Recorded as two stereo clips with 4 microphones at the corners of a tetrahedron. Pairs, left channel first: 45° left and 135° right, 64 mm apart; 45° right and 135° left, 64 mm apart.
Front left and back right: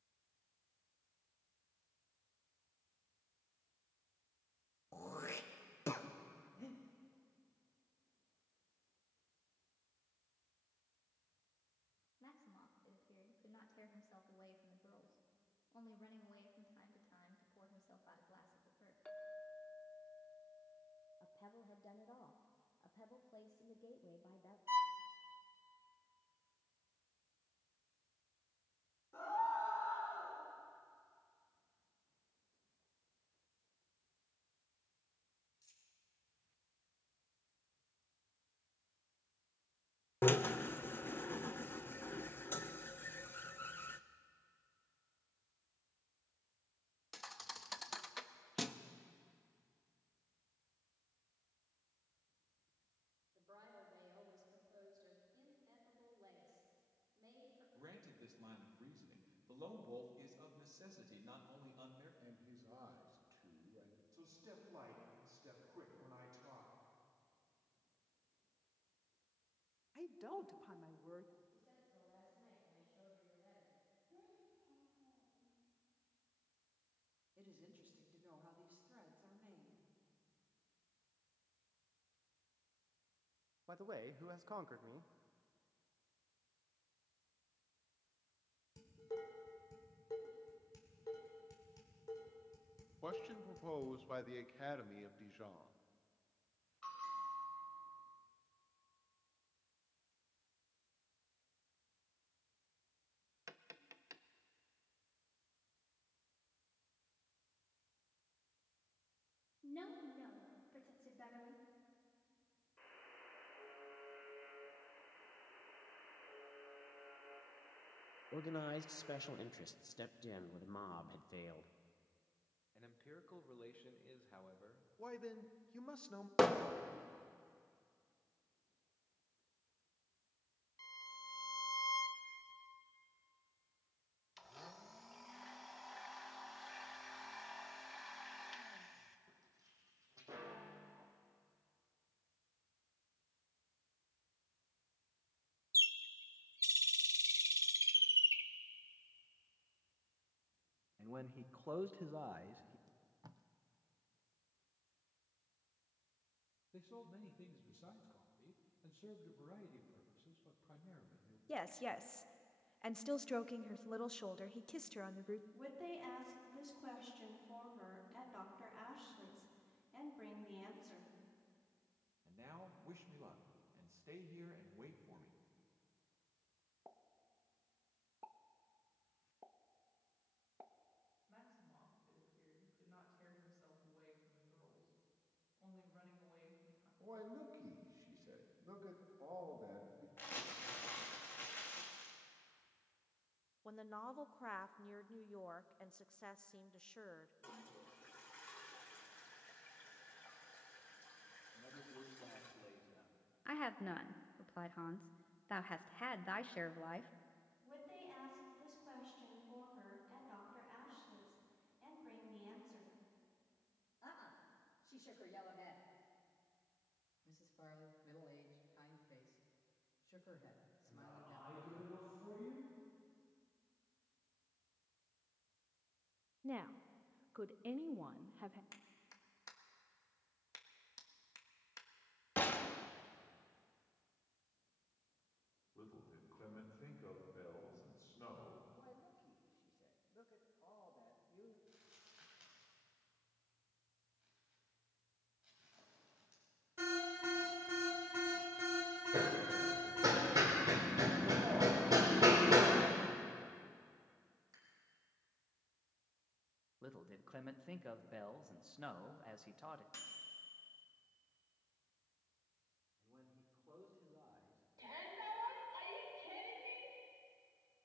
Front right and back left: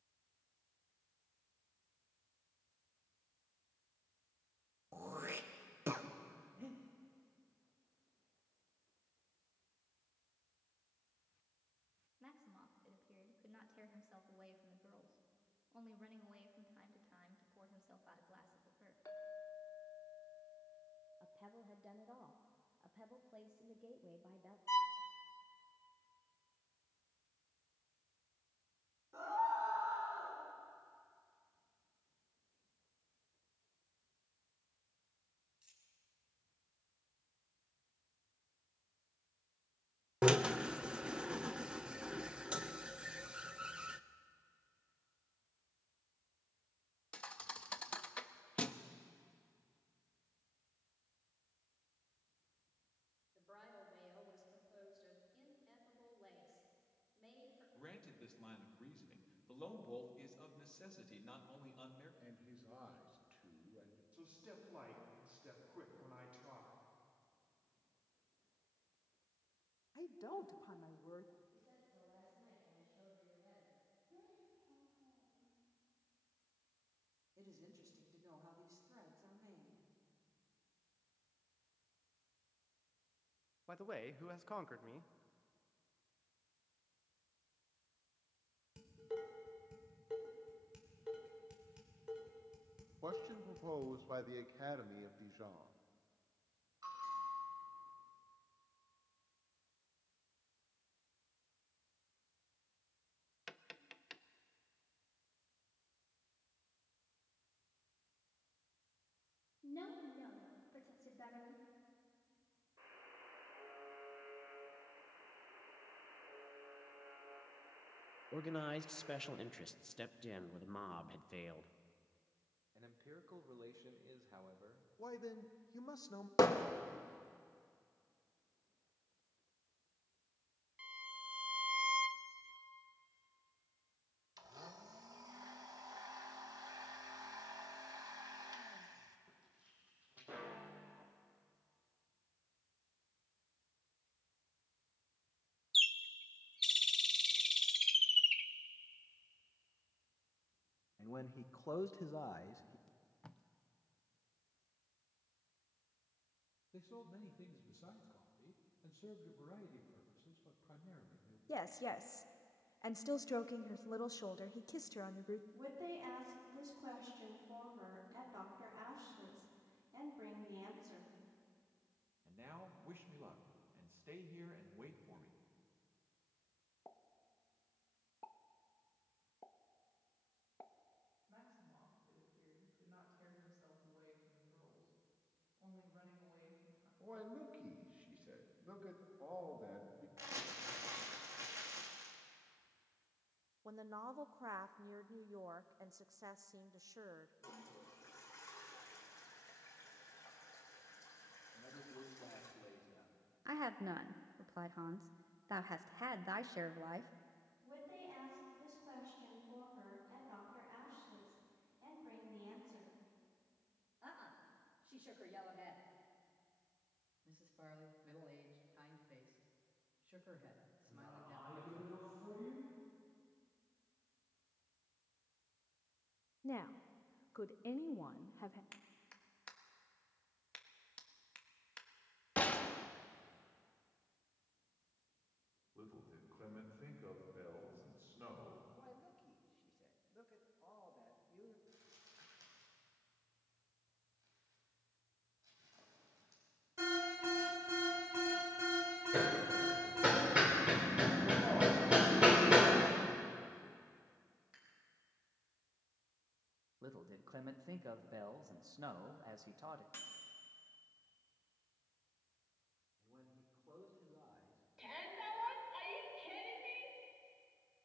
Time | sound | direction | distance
4.9 | throat clearing | 90° left | 1.0 m
6.6 | breathing | 80° left | 2.5 m
12.2 | a woman speaking | 60° left | 2 m
19.1 | a clink | 25° right | 1.7 m
21.2 | a woman speaking | 65° left | 1.0 m
24.7 | a violin | 85° right | 1.3 m
29.1 | a scream | 95° left | 6.5 m
35.6 | a dropped coin | 60° left | 4.5 m
40.2 | a drill | 70° left | 0.5 m
47.1 | a thud | 45° right | 0.7 m
53.4 | a woman speaking | 140° right | 4 m
57.8 | a man speaking | 120° right | 2 m
62.2 | a man speaking | 155° right | 2.5 m
64.1 | a man speaking | 155° right | 4 m
70.0 | a woman speaking | 45° right | 1.2 m
71.5 | a woman speaking | 130° left | 8 m
74.1 | a child speaking | 165° left | 4.5 m
77.4 | a woman speaking | 165° left | 2.5 m
83.7 | a man speaking | 130° right | 0.6 m
88.8 | dishes clattering | 60° left | 3 m
93.0 | a man speaking | 135° left | 0.7 m
96.8 | a bell | 120° left | 7.5 m
103.5 | tapping | 130° right | 0.5 m
109.6 | a woman speaking | 20° right | 3 m
112.8 | a buzzer | 115° left | 6 m
118.3 | a man speaking | 35° left | 0.7 m
122.8 | a man speaking | 115° left | 1.3 m
125.0 | a man speaking | 30° right | 0.8 m
126.4 | hammering | 40° right | 1.2 m
130.8 | a violin | 70° left | 0.9 m
134.4 | a blender | 135° left | 1.2 m
139.3 | footsteps | 155° right | 4.5 m
145.7 | a bird | 125° right | 0.5 m
151.0 | a man speaking | 80° right | 0.8 m
152.9 | tape being pulled | 120° right | 0.6 m
156.7 | a man speaking | 5° right | 1.4 m
161.5 | a woman speaking | 35° right | 0.8 m
165.5 | a woman speaking | 135° left | 4.5 m
172.2 | a man speaking | 175° right | 1.8 m
176.8 | a pop | 90° right | 0.9 m
181.3 | a woman speaking | 135° left | 7.5 m
187.0 | a man speaking | 155° right | 2.5 m
190.2 | crumpling | 100° left | 2.5 m
193.7 | a woman speaking | 120° left | 0.6 m
197.4 | a toilet flushing | 10° right | 2.5 m
201.5 | a man speaking | 15° right | 2.5 m
203.4 | a woman speaking | 115° left | 0.8 m
207.6 | a woman speaking | 145° left | 8.5 m
214.0 | a woman speaking | 70° left | 4 m
217.2 | a man speaking | 70° left | 2.5 m
220.9 | a man speaking | 130° left | 9 m
226.4 | a woman speaking | 75° right | 0.6 m
228.7 | a clap | 25° left | 1.3 m
232.4 | a gunshot | 5° left | 0.9 m
235.8 | a man speaking | 85° left | 4 m
238.7 | a man speaking | 40° left | 2.5 m
241.7 | crumpling | 150° left | 5 m
246.8 | an alarm | 175° left | 5 m
249.1 | hammering | 155° right | 3.5 m
254.5 | dishes clattering | 155° right | 5.5 m
256.8 | a man speaking | 145° left | 1.0 m
259.9 | a microwave | 5° left | 1.5 m
263.0 | a man speaking | 175° left | 3.5 m
264.8 | a shout | 145° right | 6.5 m